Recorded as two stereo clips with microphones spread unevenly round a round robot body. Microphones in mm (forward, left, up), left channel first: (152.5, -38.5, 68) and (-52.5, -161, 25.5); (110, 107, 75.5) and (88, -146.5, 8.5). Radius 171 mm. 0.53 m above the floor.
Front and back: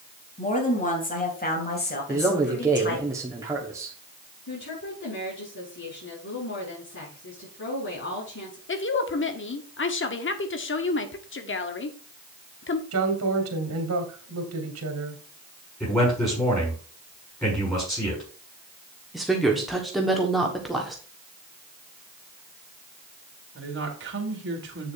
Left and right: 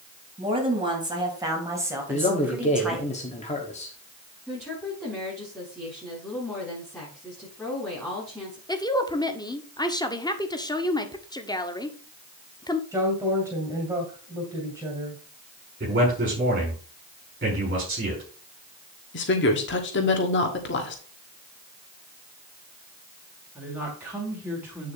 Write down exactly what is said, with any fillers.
More than once I have found myself in some pretty gay, tight... innocent and heartless. To interpret the marriage association as little more than sex is to throw away all chance... If you will permit me, I shall be happy to show you my picture gallery. Come... John Thornton and Buck looked at each other. It went this morning, and you must see it. His fingers touched the metal knob at last. I did not come here to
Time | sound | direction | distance
0.4 | a woman speaking | 30° right | 4 m
2.1 | a man speaking | 155° left | 1.4 m
4.5 | a woman speaking | straight ahead | 5.5 m
8.7 | a woman speaking | straight ahead | 1.6 m
12.9 | a woman speaking | 170° right | 2.5 m
15.8 | a man speaking | 45° right | 5.5 m
19.1 | a woman speaking | 130° left | 1.6 m
23.6 | a woman speaking | 170° right | 2 m